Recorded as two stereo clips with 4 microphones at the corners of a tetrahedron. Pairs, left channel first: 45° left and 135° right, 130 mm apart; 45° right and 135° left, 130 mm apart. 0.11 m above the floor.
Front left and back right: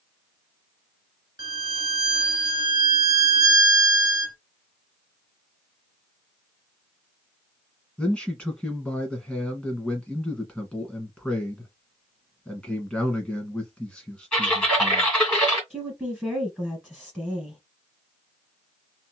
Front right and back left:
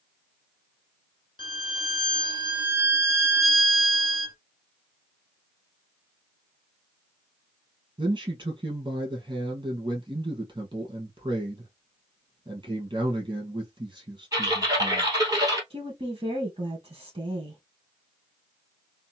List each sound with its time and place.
1.4 s a violin: 85° right, 1.0 m
8.0 s a man speaking: 120° left, 1.7 m
14.3 s typing on a keyboard: 120° left, 1.9 m
15.7 s a woman speaking: 125° left, 1.5 m